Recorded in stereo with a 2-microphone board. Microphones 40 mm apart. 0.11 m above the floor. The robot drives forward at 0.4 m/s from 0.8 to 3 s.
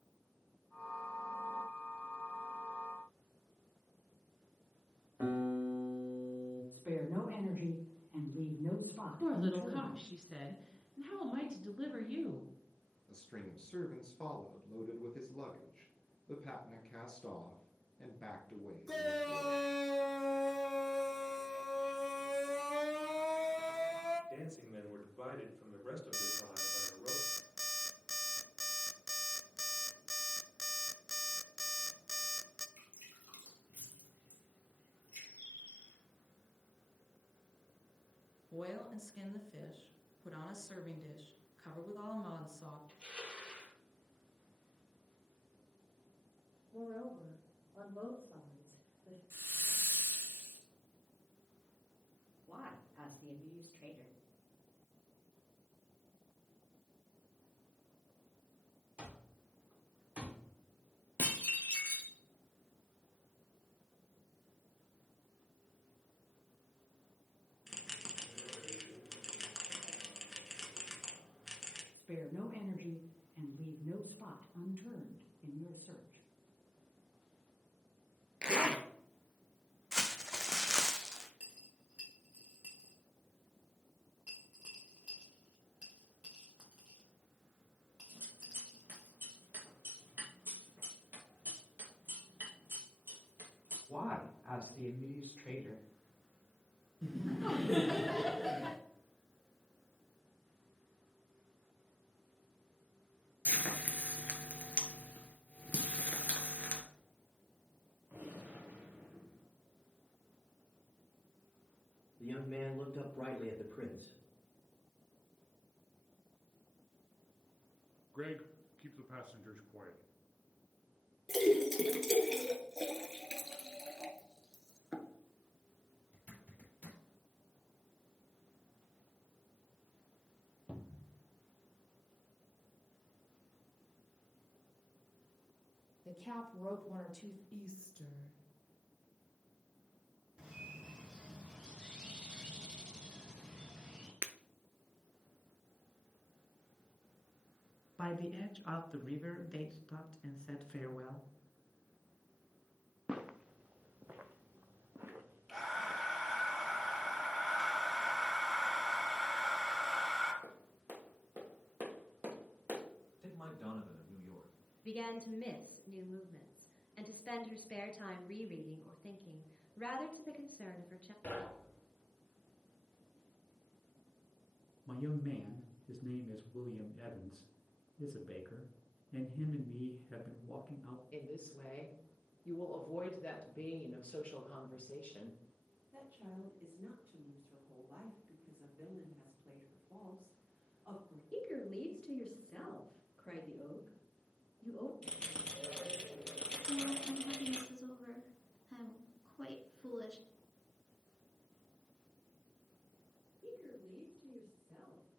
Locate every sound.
5.2 s a guitar: 70° right (ahead or behind), 4.5 m
6.7 s a woman speaking: 45° right (ahead or behind), 3.5 m
9.2 s a woman speaking: 20° right (ahead or behind), 1.3 m
13.1 s a man speaking: 20° left (ahead or behind), 1.6 m
18.9 s a shout: 5° left (ahead or behind), 1.6 m
24.3 s a man speaking: 15° left (ahead or behind), 3.5 m
26.1 s an alarm clock: centre (ahead or behind), 0.5 m
32.8 s dripping: 50° right (ahead or behind), 2.5 m
35.1 s a bird: 70° left (ahead or behind), 3 m
38.5 s a woman speaking: 10° left (ahead or behind), 1.4 m
42.9 s crushing: 30° right (ahead or behind), 2.5 m
46.7 s a woman speaking: 75° right (ahead or behind), 5 m
49.3 s a hiss: 85° right, 5 m
52.5 s a woman speaking: 50° right (ahead or behind), 3 m
59.0 s an alarm clock: 40° right (ahead or behind), 3 m
61.2 s dishes clattering: 60° left (ahead or behind), 1.8 m
67.7 s a bell: 5° right (ahead or behind), 1.5 m
71.9 s a woman speaking: 50° right (ahead or behind), 2 m
78.4 s a zipper: 25° right (ahead or behind), 1.4 m
79.9 s crumpling: 15° right (ahead or behind), 1.0 m
81.4 s a dropped coin: 50° right (ahead or behind), 3 m
88.1 s scissors: 65° right (ahead or behind), 2.5 m
93.9 s a woman speaking: 40° right (ahead or behind), 4.5 m
97.0 s laughter: 5° left (ahead or behind), 1.2 m
103.5 s frying: 40° left (ahead or behind), 1.6 m
108.1 s a gunshot: 65° right (ahead or behind), 4 m
112.2 s a man speaking: 35° left (ahead or behind), 2.5 m
118.1 s a man speaking: 35° right (ahead or behind), 1.2 m
121.3 s a splash: centre (ahead or behind), 1.5 m
126.1 s a zipper: 40° left (ahead or behind), 3 m
130.7 s a cupboard door: 30° right (ahead or behind), 0.9 m
136.1 s a woman speaking: 10° right (ahead or behind), 2 m
137.5 s a woman speaking: 30° left (ahead or behind), 1.3 m
140.4 s a bird: 25° right (ahead or behind), 1.8 m
144.2 s breaking glass: 45° right (ahead or behind), 0.5 m
148.0 s a man speaking: 25° left (ahead or behind), 1.2 m
153.1 s footsteps: 20° right (ahead or behind), 1.1 m; by 156.0 s 90° right, 1.5 m
155.5 s breathing: 5° right (ahead or behind), 2.5 m
160.4 s a clap: 60° right (ahead or behind), 3 m
163.2 s a man speaking: 15° left (ahead or behind), 4 m
164.8 s a woman speaking: 30° left (ahead or behind), 1.6 m
171.2 s knocking: 50° left (ahead or behind), 2.5 m
174.9 s a man speaking: 10° left (ahead or behind), 1.2 m
181.1 s a woman speaking: 40° left (ahead or behind), 2 m
185.9 s a woman speaking: 55° right (ahead or behind), 3 m
191.3 s a woman speaking: 25° left (ahead or behind), 2.5 m
195.0 s a bell: 25° left (ahead or behind), 3 m
196.6 s a woman speaking: 20° right (ahead or behind), 1.2 m
203.4 s a woman speaking: 55° right (ahead or behind), 3.5 m